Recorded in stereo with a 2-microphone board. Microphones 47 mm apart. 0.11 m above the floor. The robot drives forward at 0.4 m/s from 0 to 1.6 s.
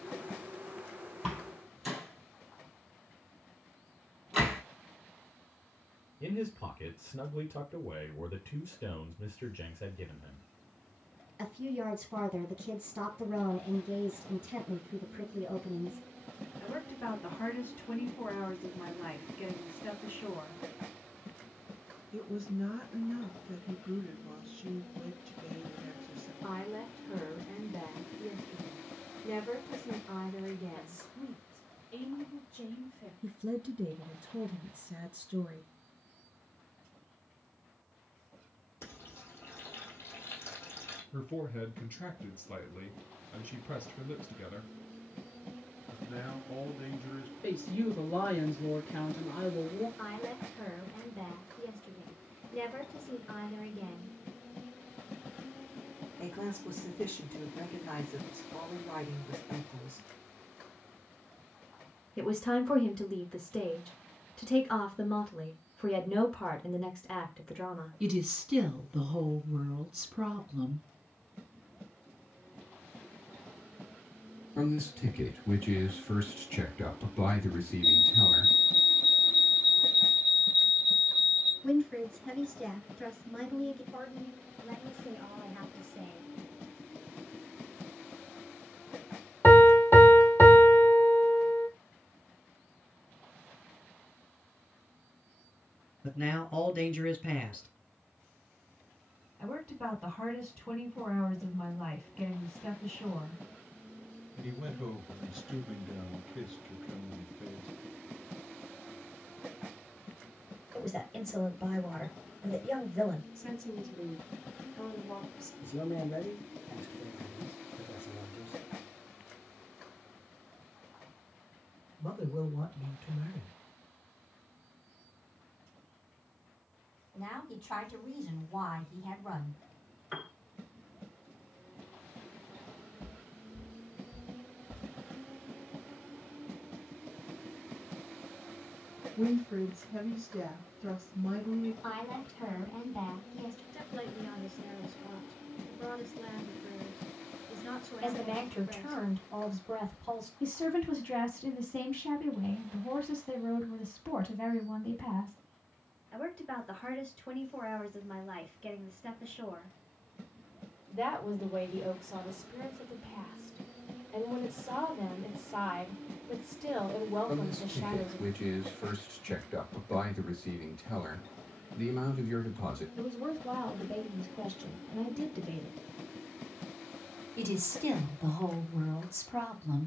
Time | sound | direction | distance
1.2 | a door slam | 5° right (ahead or behind) | 1.9 m
6.2 | a man speaking | 50° left (ahead or behind) | 2.5 m
11.4 | a woman speaking | 20° right (ahead or behind) | 2 m
16.6 | a woman speaking | 45° left (ahead or behind) | 1.7 m
22.1 | a woman speaking | 5° right (ahead or behind) | 1.8 m
26.4 | a woman speaking | 15° left (ahead or behind) | 1.2 m
30.7 | a woman speaking | 20° left (ahead or behind) | 1.4 m
33.2 | a woman speaking | 25° right (ahead or behind) | 1.4 m
38.8 | frying | 55° left (ahead or behind) | 1.8 m
41.1 | a man speaking | 35° left (ahead or behind) | 1.6 m
45.9 | a man speaking | 30° left (ahead or behind) | 1.8 m
47.4 | a woman speaking | 25° left (ahead or behind) | 1.6 m
50.0 | a woman speaking | 15° left (ahead or behind) | 1.5 m
56.2 | a woman speaking | 30° left (ahead or behind) | 1.5 m
62.2 | a woman speaking | 10° left (ahead or behind) | 1.1 m
68.0 | a woman speaking | 10° right (ahead or behind) | 1.4 m
74.5 | a man speaking | 25° left (ahead or behind) | 2.5 m
77.8 | a fire alarm | 10° left (ahead or behind) | 2.5 m
81.6 | a woman speaking | 15° left (ahead or behind) | 1.2 m
83.9 | a woman speaking | 10° left (ahead or behind) | 1.6 m
89.4 | a piano | 60° left (ahead or behind) | 0.8 m
96.0 | a man speaking | 25° left (ahead or behind) | 1.4 m
99.4 | a woman speaking | 15° left (ahead or behind) | 2.5 m
104.4 | a man speaking | 5° right (ahead or behind) | 1.3 m
110.7 | a woman speaking | 10° left (ahead or behind) | 2.5 m
113.3 | a woman speaking | 10° left (ahead or behind) | 1.1 m
115.6 | a man speaking | 50° left (ahead or behind) | 1.8 m
122.0 | a man speaking | 20° left (ahead or behind) | 2.5 m
127.2 | a woman speaking | 15° left (ahead or behind) | 2.5 m
130.1 | a piano | 5° left (ahead or behind) | 0.7 m
133.0 | footsteps | 30° left (ahead or behind) | 0.9 m
139.2 | a woman speaking | 5° left (ahead or behind) | 1.7 m
141.8 | a woman speaking | 15° left (ahead or behind) | 2.5 m
143.7 | a woman speaking | 5° left (ahead or behind) | 1.2 m
148.0 | a woman speaking | 10° left (ahead or behind) | 2.5 m
150.4 | a woman speaking | 25° left (ahead or behind) | 2.5 m
156.1 | a woman speaking | 10° left (ahead or behind) | 1.9 m
160.9 | a woman speaking | 10° left (ahead or behind) | 2 m
167.3 | a man speaking | 15° left (ahead or behind) | 1.9 m
172.9 | a woman speaking | 15° left (ahead or behind) | 1.5 m
177.4 | a woman speaking | 40° left (ahead or behind) | 2 m